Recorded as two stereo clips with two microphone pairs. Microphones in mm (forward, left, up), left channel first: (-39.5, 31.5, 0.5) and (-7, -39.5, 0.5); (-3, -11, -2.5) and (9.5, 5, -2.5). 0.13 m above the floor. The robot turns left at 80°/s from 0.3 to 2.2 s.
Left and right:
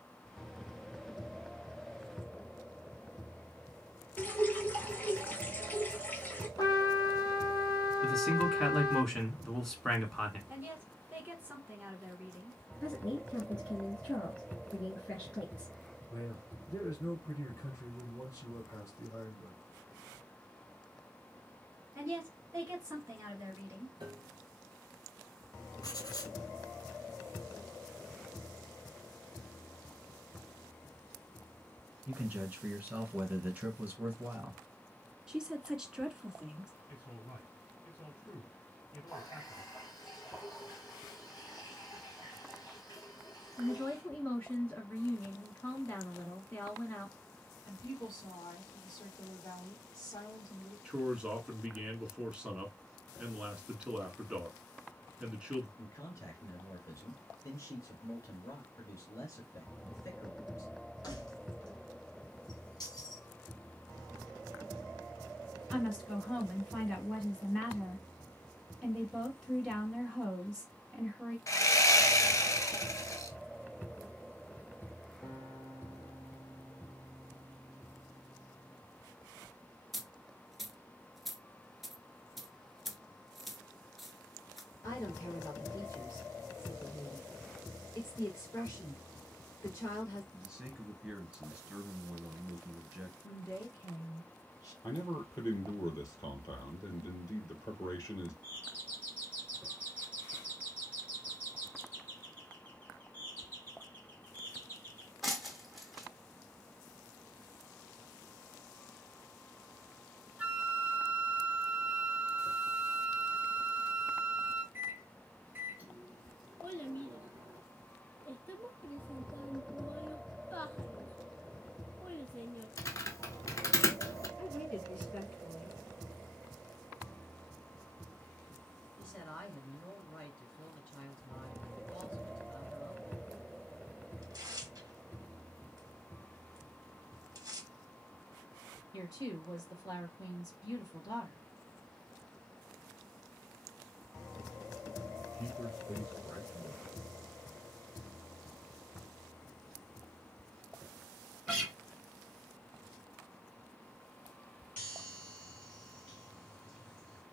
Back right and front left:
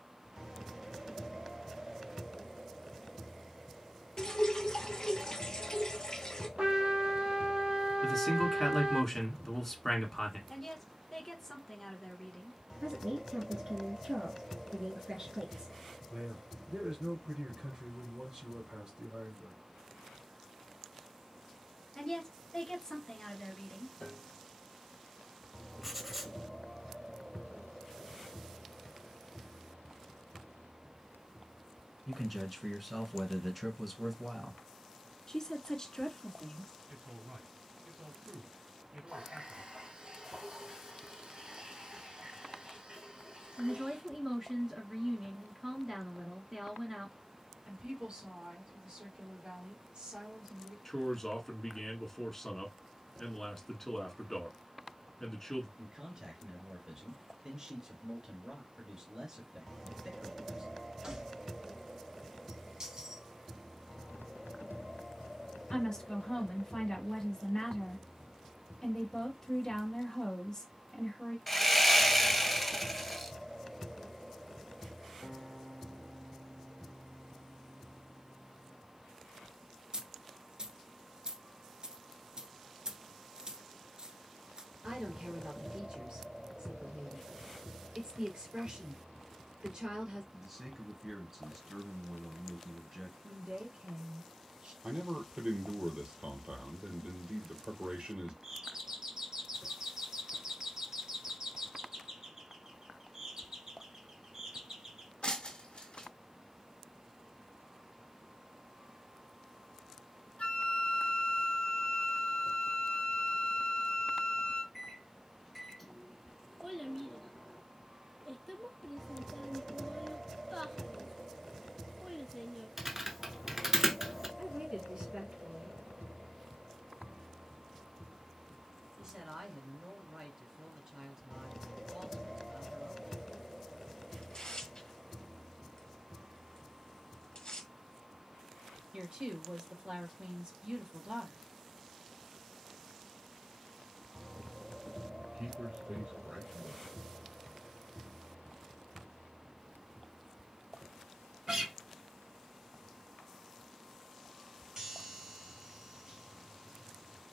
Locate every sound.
4.2 s dripping: 175° right, 0.9 m
6.6 s a trumpet: 85° left, 1.1 m
8.0 s a man speaking: 170° right, 1.3 m
10.5 s a woman speaking: 75° right, 1.1 m
12.8 s a woman speaking: 45° left, 2 m
16.1 s a man speaking: 75° left, 2.5 m
21.9 s a woman speaking: 90° right, 1.6 m
24.0 s a piano: 85° right, 1.0 m
25.8 s writing: 135° left, 1.0 m
32.1 s a man speaking: 35° right, 1.1 m
35.3 s a woman speaking: 140° right, 1.2 m
36.9 s a man speaking: 55° left, 3 m
39.1 s a running tap: 85° left, 3 m
43.6 s a woman speaking: 75° left, 1.6 m
47.6 s a woman speaking: 75° left, 3 m
50.9 s a man speaking: 115° right, 1.1 m
55.8 s a man speaking: 95° left, 1.5 m
61.0 s keys jangling: 100° left, 1.8 m
65.7 s a woman speaking: 160° right, 1.9 m
71.5 s sawing: 150° left, 1.0 m
75.2 s a guitar: 55° left, 2 m
79.9 s a dropped coin: 25° left, 0.6 m
84.8 s a woman speaking: 70° left, 2 m
90.3 s a man speaking: straight ahead, 1.2 m
93.2 s a woman speaking: 75° left, 2.5 m
94.8 s a man speaking: 75° left, 2.5 m
98.4 s a doorbell: 65° left, 2 m
105.2 s breaking glass: 155° right, 0.9 m
110.4 s a flute: 140° right, 0.7 m
114.7 s a microwave: 40° right, 1.0 m
116.6 s a child speaking: 120° left, 1.0 m
122.8 s typing on a keyboard: 110° left, 0.9 m
124.4 s a woman speaking: 50° left, 2.5 m
129.0 s a man speaking: 50° left, 1.9 m
134.2 s tearing paper: 95° right, 1.5 m
138.9 s a woman speaking: 75° left, 2.5 m
145.2 s a man speaking: 85° left, 3 m
151.5 s a guitar: 45° left, 1.7 m
154.8 s a chime: 55° left, 2.0 m